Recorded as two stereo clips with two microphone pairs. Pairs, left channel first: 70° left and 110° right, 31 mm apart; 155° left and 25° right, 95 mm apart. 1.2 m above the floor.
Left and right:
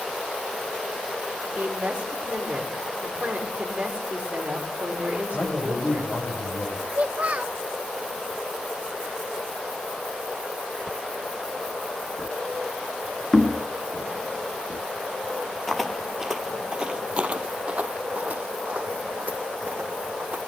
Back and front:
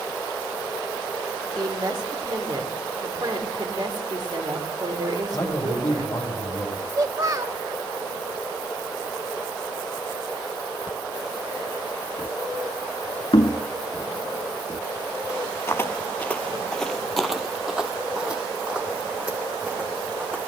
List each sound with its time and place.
1.6 s a woman speaking: 70° right, 4 m
5.3 s a man speaking: 90° left, 7.5 m
6.9 s a child speaking: 75° right, 1.0 m
13.3 s knocking: 155° left, 1.1 m
15.7 s footsteps: 140° left, 1.3 m; by 20.4 s 95° right, 3.5 m